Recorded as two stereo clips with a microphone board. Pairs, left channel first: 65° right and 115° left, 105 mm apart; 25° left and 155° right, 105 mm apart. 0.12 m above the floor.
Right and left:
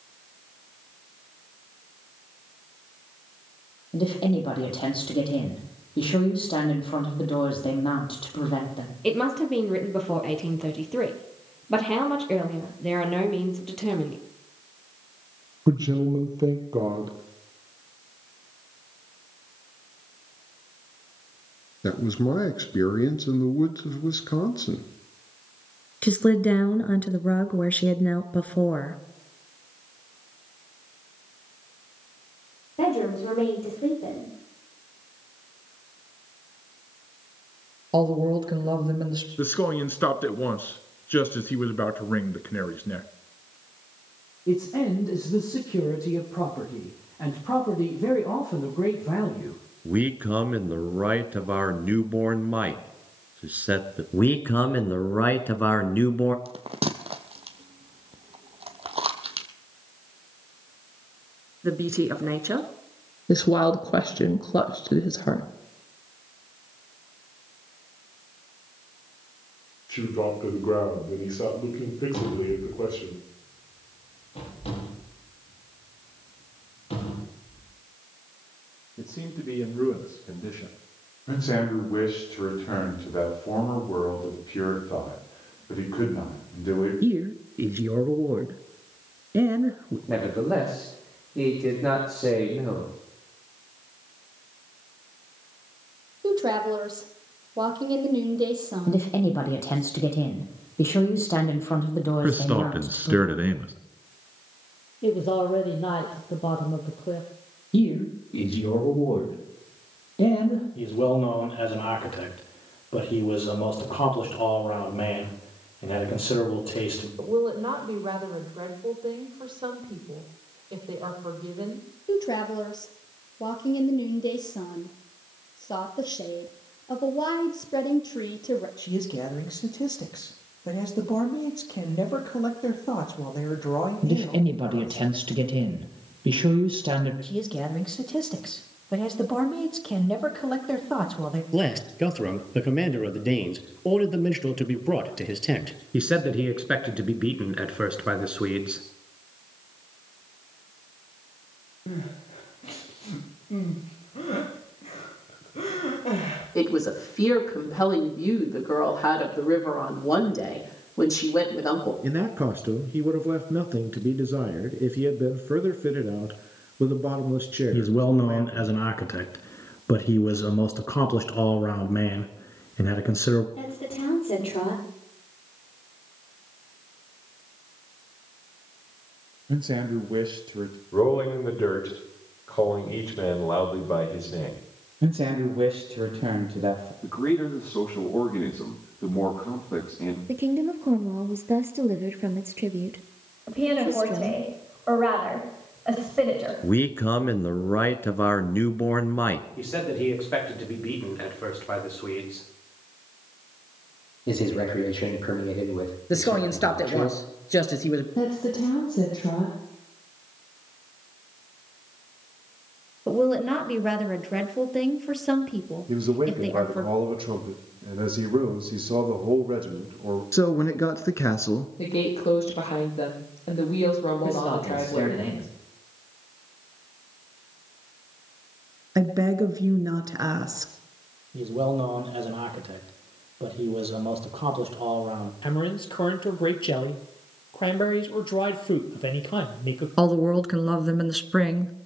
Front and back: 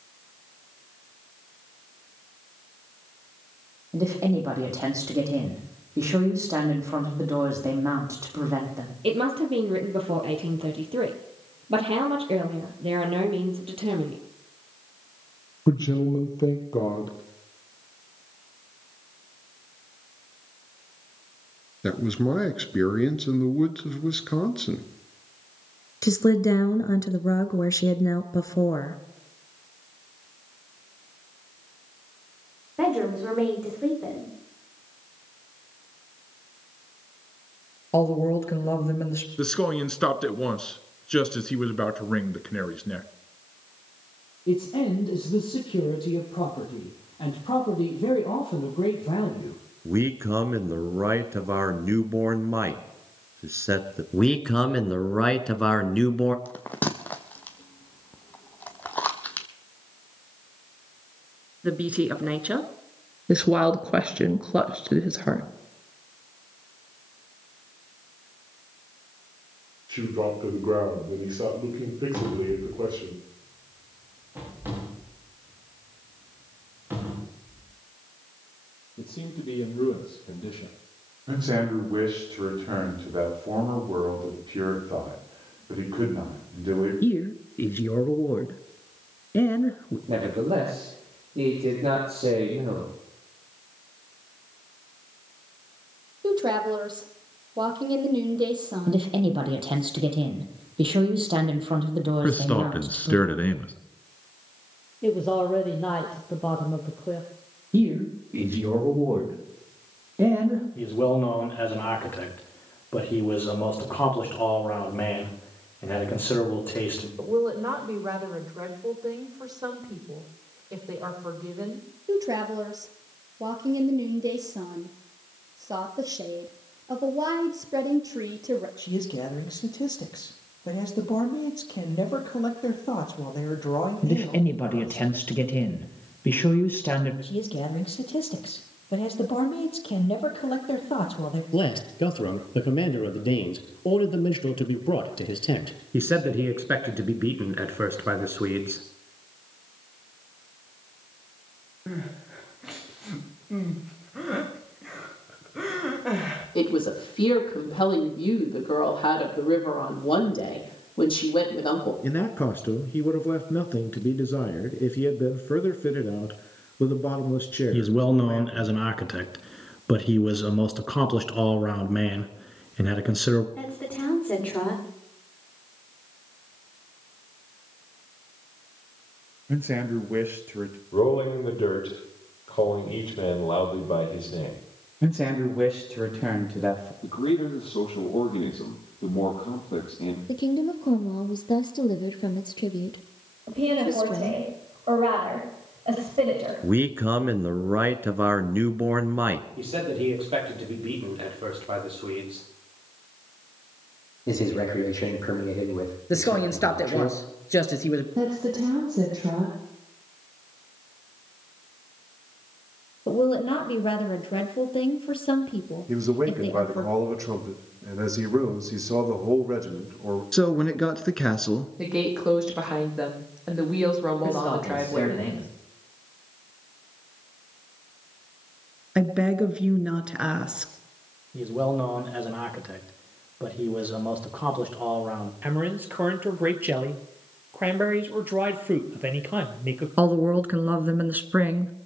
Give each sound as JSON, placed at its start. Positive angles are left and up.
{"t": 3.9, "sound": "a woman speaking", "azimuth_deg": -95, "distance_m": 5.5}
{"t": 9.0, "sound": "a woman speaking", "azimuth_deg": -155, "distance_m": 2.5}
{"t": 15.7, "sound": "a man speaking", "azimuth_deg": 65, "distance_m": 3.0}
{"t": 21.8, "sound": "a man speaking", "azimuth_deg": -60, "distance_m": 1.6}
{"t": 26.0, "sound": "a woman speaking", "azimuth_deg": 0, "distance_m": 1.3}
{"t": 32.8, "sound": "a woman speaking", "azimuth_deg": -75, "distance_m": 9.5}
{"t": 37.9, "sound": "a woman speaking", "azimuth_deg": 80, "distance_m": 2.5}
{"t": 39.4, "sound": "a man speaking", "azimuth_deg": -50, "distance_m": 1.1}
{"t": 44.5, "sound": "a man speaking", "azimuth_deg": -10, "distance_m": 4.0}
{"t": 49.9, "sound": "a man speaking", "azimuth_deg": 175, "distance_m": 1.3}
{"t": 54.1, "sound": "a man speaking", "azimuth_deg": -50, "distance_m": 1.4}
{"t": 56.5, "sound": "a bell", "azimuth_deg": 95, "distance_m": 1.3}
{"t": 61.6, "sound": "a woman speaking", "azimuth_deg": 140, "distance_m": 1.4}
{"t": 63.3, "sound": "a woman speaking", "azimuth_deg": -80, "distance_m": 1.5}
{"t": 69.9, "sound": "a man speaking", "azimuth_deg": -115, "distance_m": 8.0}
{"t": 72.1, "sound": "a cupboard door", "azimuth_deg": -85, "distance_m": 8.5}
{"t": 79.0, "sound": "a man speaking", "azimuth_deg": -5, "distance_m": 4.5}
{"t": 81.3, "sound": "a man speaking", "azimuth_deg": -115, "distance_m": 9.5}
{"t": 87.0, "sound": "a man speaking", "azimuth_deg": 70, "distance_m": 1.2}
{"t": 90.1, "sound": "a man speaking", "azimuth_deg": -155, "distance_m": 6.0}
{"t": 96.2, "sound": "a woman speaking", "azimuth_deg": 160, "distance_m": 3.0}
{"t": 98.9, "sound": "a woman speaking", "azimuth_deg": -130, "distance_m": 3.5}
{"t": 102.2, "sound": "a man speaking", "azimuth_deg": 70, "distance_m": 1.2}
{"t": 105.0, "sound": "a man speaking", "azimuth_deg": -55, "distance_m": 2.5}
{"t": 107.7, "sound": "a man speaking", "azimuth_deg": -90, "distance_m": 5.0}
{"t": 110.8, "sound": "a man speaking", "azimuth_deg": -45, "distance_m": 8.0}
{"t": 117.2, "sound": "a woman speaking", "azimuth_deg": 155, "distance_m": 6.5}
{"t": 122.1, "sound": "a woman speaking", "azimuth_deg": -110, "distance_m": 2.0}
{"t": 128.8, "sound": "a man speaking", "azimuth_deg": -20, "distance_m": 4.0}
{"t": 134.0, "sound": "a woman speaking", "azimuth_deg": 90, "distance_m": 3.0}
{"t": 137.2, "sound": "a man speaking", "azimuth_deg": 20, "distance_m": 4.0}
{"t": 141.5, "sound": "a man speaking", "azimuth_deg": 20, "distance_m": 2.5}
{"t": 145.9, "sound": "a man speaking", "azimuth_deg": 180, "distance_m": 1.8}
{"t": 151.9, "sound": "crying", "azimuth_deg": -70, "distance_m": 4.0}
{"t": 156.6, "sound": "a woman speaking", "azimuth_deg": -10, "distance_m": 6.0}
{"t": 162.0, "sound": "a man speaking", "azimuth_deg": 70, "distance_m": 1.4}
{"t": 167.7, "sound": "a man speaking", "azimuth_deg": -70, "distance_m": 1.3}
{"t": 173.6, "sound": "a woman speaking", "azimuth_deg": -50, "distance_m": 9.5}
{"t": 179.5, "sound": "a man speaking", "azimuth_deg": 140, "distance_m": 2.0}
{"t": 180.9, "sound": "a man speaking", "azimuth_deg": -10, "distance_m": 7.5}
{"t": 185.0, "sound": "a man speaking", "azimuth_deg": 115, "distance_m": 3.5}
{"t": 187.0, "sound": "a man speaking", "azimuth_deg": 5, "distance_m": 6.5}
{"t": 190.3, "sound": "a woman speaking", "azimuth_deg": 50, "distance_m": 1.7}
{"t": 193.5, "sound": "a woman speaking", "azimuth_deg": -160, "distance_m": 7.5}
{"t": 196.6, "sound": "a man speaking", "azimuth_deg": -110, "distance_m": 1.2}
{"t": 199.6, "sound": "a man speaking", "azimuth_deg": -135, "distance_m": 9.0}
{"t": 204.3, "sound": "a man speaking", "azimuth_deg": -30, "distance_m": 5.0}
{"t": 206.1, "sound": "a man speaking", "azimuth_deg": -25, "distance_m": 1.9}
{"t": 208.2, "sound": "a woman speaking", "azimuth_deg": -110, "distance_m": 4.5}
{"t": 213.1, "sound": "a woman speaking", "azimuth_deg": 20, "distance_m": 2.5}
{"t": 215.9, "sound": "a man speaking", "azimuth_deg": 145, "distance_m": 4.5}
{"t": 220.3, "sound": "a man speaking", "azimuth_deg": -55, "distance_m": 1.2}
{"t": 221.8, "sound": "a woman speaking", "azimuth_deg": -75, "distance_m": 5.5}
{"t": 224.2, "sound": "a man speaking", "azimuth_deg": -50, "distance_m": 8.5}
{"t": 228.9, "sound": "a woman speaking", "azimuth_deg": 130, "distance_m": 1.9}
{"t": 231.3, "sound": "a man speaking", "azimuth_deg": 130, "distance_m": 4.0}
{"t": 235.4, "sound": "a man speaking", "azimuth_deg": -90, "distance_m": 2.5}
{"t": 240.0, "sound": "a woman speaking", "azimuth_deg": -160, "distance_m": 1.2}